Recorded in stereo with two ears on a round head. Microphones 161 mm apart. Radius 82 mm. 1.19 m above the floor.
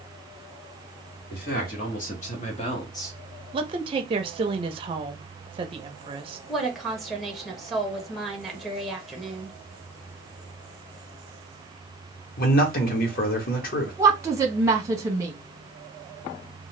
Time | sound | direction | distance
1.3 | a man speaking | 55° left (ahead or behind) | 1.6 m
3.5 | a woman speaking | 30° right (ahead or behind) | 0.6 m
6.5 | a woman speaking | centre (ahead or behind) | 0.8 m
12.4 | a man speaking | 55° left (ahead or behind) | 0.9 m
14.0 | a woman speaking | 15° right (ahead or behind) | 0.9 m